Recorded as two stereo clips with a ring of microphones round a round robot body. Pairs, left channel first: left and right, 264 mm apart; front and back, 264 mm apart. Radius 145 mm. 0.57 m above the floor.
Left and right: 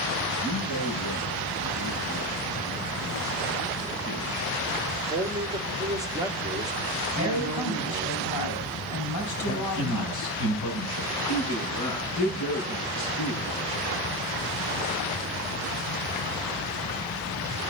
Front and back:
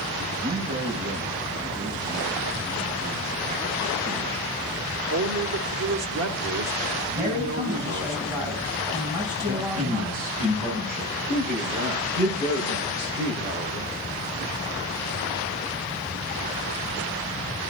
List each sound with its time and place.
0.4 s a man speaking: 135° left, 7.5 m
5.1 s a man speaking: 165° right, 1.6 m
7.2 s a man speaking: 105° left, 6.5 m
9.4 s a man speaking: 110° left, 8 m
11.3 s a man speaking: 120° left, 9.5 m